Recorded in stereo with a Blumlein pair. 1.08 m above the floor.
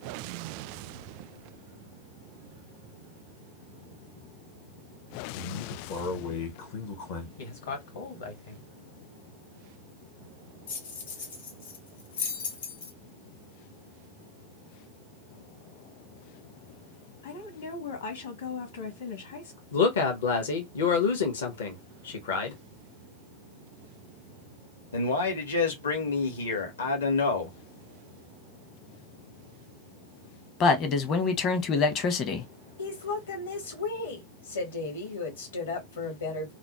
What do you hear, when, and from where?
5.3 s a man speaking: 45° left, 0.6 m
7.4 s a man speaking: 70° left, 1.2 m
10.7 s keys jangling: 60° left, 0.8 m
17.2 s a woman speaking: 65° left, 1.3 m
19.7 s a woman speaking: 60° left, 0.7 m
24.9 s a man speaking: 70° left, 0.9 m
30.6 s a man speaking: 35° left, 0.7 m
32.8 s a woman speaking: 65° left, 1.1 m